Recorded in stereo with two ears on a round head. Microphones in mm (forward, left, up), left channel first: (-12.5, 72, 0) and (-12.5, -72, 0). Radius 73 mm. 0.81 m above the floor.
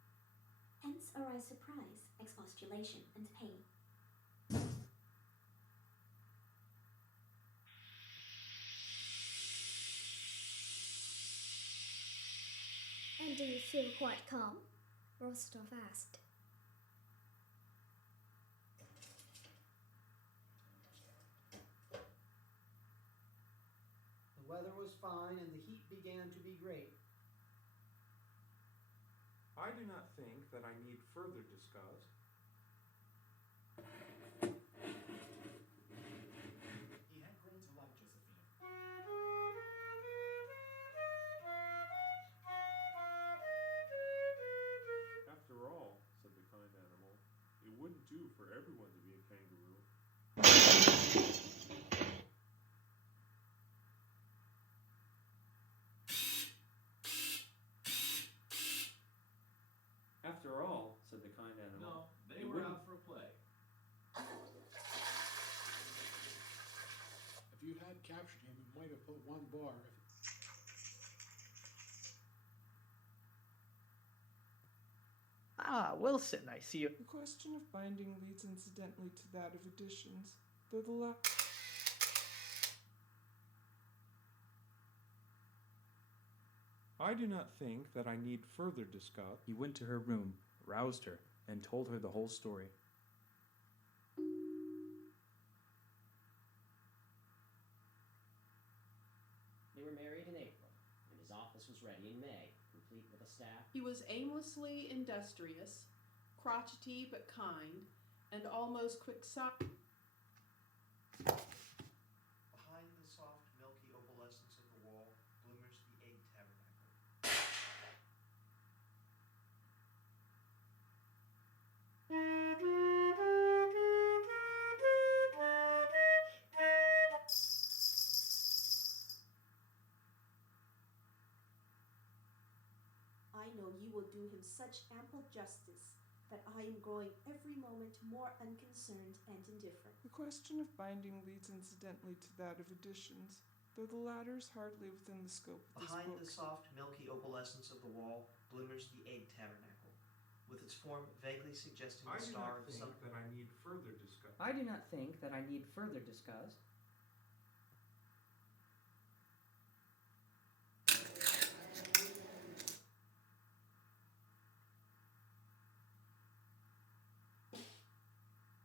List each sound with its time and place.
0.8 s a woman speaking: 20° left (ahead or behind), 3 m
4.5 s an explosion: 25° left (ahead or behind), 0.6 m
7.7 s frying: 20° left (ahead or behind), 5 m
13.2 s a woman speaking: 55° right (ahead or behind), 1.1 m
18.8 s a drawer: centre (ahead or behind), 6 m
24.4 s a man speaking: 20° right (ahead or behind), 3 m
29.6 s a man speaking: 15° left (ahead or behind), 2.5 m
33.8 s cutlery clinking: 10° left (ahead or behind), 1.1 m
37.1 s a man speaking: 35° left (ahead or behind), 4 m
38.6 s a flute: 50° left (ahead or behind), 4.5 m
45.3 s a man speaking: 5° right (ahead or behind), 1.3 m
50.4 s breaking glass: 50° right (ahead or behind), 0.5 m
56.1 s a camera shutter: centre (ahead or behind), 3.5 m
60.2 s a man speaking: 50° left (ahead or behind), 1.9 m
61.7 s a man speaking: 10° left (ahead or behind), 5 m
64.1 s a toilet flushing: 25° right (ahead or behind), 0.6 m
67.5 s a man speaking: 50° left (ahead or behind), 1.7 m
70.1 s scissors: 15° right (ahead or behind), 1.2 m
75.6 s a man speaking: 5° left (ahead or behind), 0.7 m
77.0 s a woman speaking: 40° right (ahead or behind), 1.0 m
81.2 s a camera shutter: 65° right (ahead or behind), 0.9 m
87.0 s a man speaking: 40° right (ahead or behind), 0.6 m
89.5 s a man speaking: 25° left (ahead or behind), 0.6 m
94.2 s a ringtone: 5° right (ahead or behind), 0.9 m
99.7 s a man speaking: 30° right (ahead or behind), 1.5 m
103.7 s a woman speaking: 30° left (ahead or behind), 1.6 m
109.6 s a thud: 60° right (ahead or behind), 0.8 m
112.5 s a man speaking: 5° left (ahead or behind), 6 m
117.2 s a gunshot: 5° right (ahead or behind), 5 m
122.1 s a flute: 50° right (ahead or behind), 1.2 m
127.3 s a bell: 60° left (ahead or behind), 2.5 m
133.3 s a woman speaking: 30° right (ahead or behind), 1.8 m
140.0 s a woman speaking: centre (ahead or behind), 0.8 m
145.8 s a man speaking: 5° right (ahead or behind), 6 m
152.1 s a man speaking: centre (ahead or behind), 6 m
154.4 s a man speaking: 25° left (ahead or behind), 1.3 m
160.9 s tape being pulled: 65° right (ahead or behind), 1.0 m
167.5 s a snare drum: 40° left (ahead or behind), 2.5 m